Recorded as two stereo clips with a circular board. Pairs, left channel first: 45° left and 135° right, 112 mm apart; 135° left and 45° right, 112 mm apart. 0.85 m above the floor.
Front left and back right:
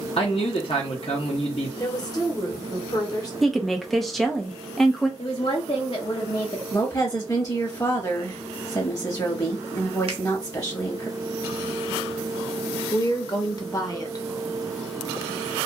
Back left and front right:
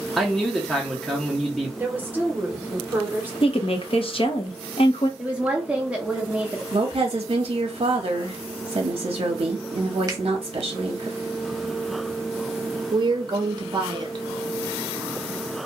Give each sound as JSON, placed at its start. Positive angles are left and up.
{"t": 0.2, "sound": "a man speaking", "azimuth_deg": 50, "distance_m": 0.6}
{"t": 1.8, "sound": "a woman speaking", "azimuth_deg": 20, "distance_m": 0.9}
{"t": 3.4, "sound": "a woman speaking", "azimuth_deg": 135, "distance_m": 0.5}
{"t": 5.2, "sound": "a woman speaking", "azimuth_deg": 30, "distance_m": 0.6}
{"t": 6.7, "sound": "a woman speaking", "azimuth_deg": -10, "distance_m": 0.7}
{"t": 10.1, "sound": "a finger snap", "azimuth_deg": -100, "distance_m": 0.7}
{"t": 12.9, "sound": "a woman speaking", "azimuth_deg": -5, "distance_m": 0.6}